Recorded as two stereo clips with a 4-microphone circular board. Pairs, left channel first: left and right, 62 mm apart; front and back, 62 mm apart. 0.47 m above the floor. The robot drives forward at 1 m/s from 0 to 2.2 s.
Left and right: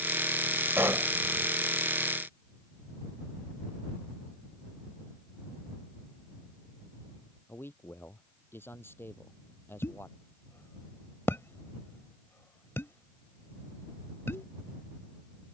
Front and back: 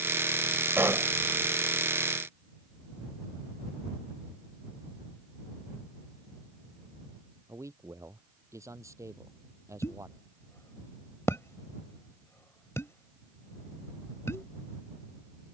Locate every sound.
0.8 s a pop: 135° right; by 1.1 s 140° right
7.5 s a man speaking: 145° left
9.8 s a pop: 40° left